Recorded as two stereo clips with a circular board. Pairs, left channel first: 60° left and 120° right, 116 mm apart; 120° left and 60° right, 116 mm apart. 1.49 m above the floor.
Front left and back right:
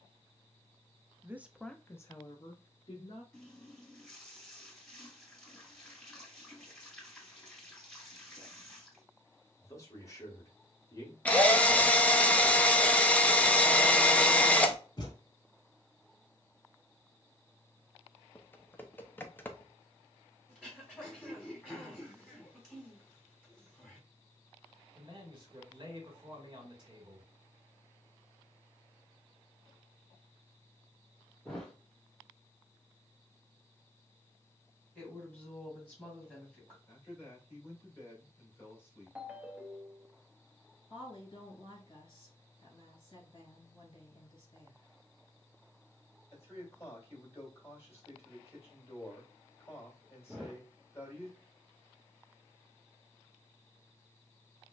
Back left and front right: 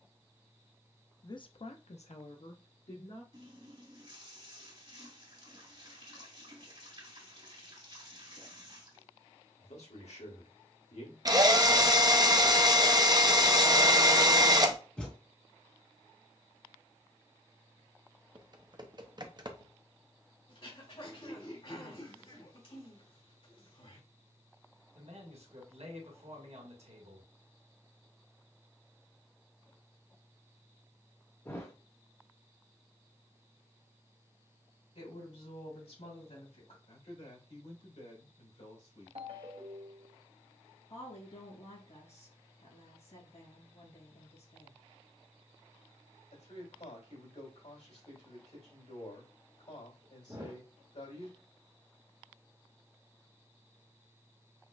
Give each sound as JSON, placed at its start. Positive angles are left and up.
{"t": 1.2, "sound": "a woman speaking", "azimuth_deg": 175, "distance_m": 0.5}
{"t": 3.3, "sound": "a running tap", "azimuth_deg": -25, "distance_m": 2.0}
{"t": 9.6, "sound": "a man speaking", "azimuth_deg": 120, "distance_m": 1.7}
{"t": 11.2, "sound": "a drill", "azimuth_deg": -15, "distance_m": 0.6}
{"t": 15.0, "sound": "a thud", "azimuth_deg": 45, "distance_m": 1.5}
{"t": 18.4, "sound": "typing on a keyboard", "azimuth_deg": -10, "distance_m": 0.6}
{"t": 20.5, "sound": "throat clearing", "azimuth_deg": 145, "distance_m": 2.5}
{"t": 24.9, "sound": "a man speaking", "azimuth_deg": -70, "distance_m": 1.8}
{"t": 31.4, "sound": "a thud", "azimuth_deg": 140, "distance_m": 1.2}
{"t": 35.0, "sound": "a woman speaking", "azimuth_deg": 140, "distance_m": 3.0}
{"t": 36.9, "sound": "a man speaking", "azimuth_deg": 130, "distance_m": 2.5}
{"t": 39.1, "sound": "a ringtone", "azimuth_deg": -40, "distance_m": 0.9}
{"t": 40.9, "sound": "a woman speaking", "azimuth_deg": 105, "distance_m": 2.5}
{"t": 46.3, "sound": "a man speaking", "azimuth_deg": 125, "distance_m": 3.0}
{"t": 50.3, "sound": "a thud", "azimuth_deg": -40, "distance_m": 1.2}